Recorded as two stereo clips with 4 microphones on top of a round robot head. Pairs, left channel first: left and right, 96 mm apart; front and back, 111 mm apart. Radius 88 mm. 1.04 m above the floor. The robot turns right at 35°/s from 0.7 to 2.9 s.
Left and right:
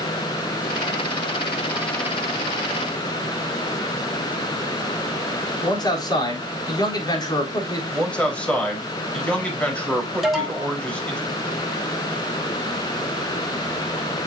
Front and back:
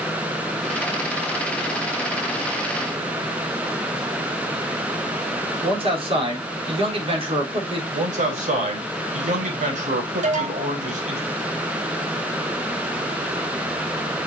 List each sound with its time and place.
5.6 s a man speaking: 140° left, 3.5 m
7.9 s a man speaking: 165° left, 4.5 m
10.2 s an alarm: straight behind, 3 m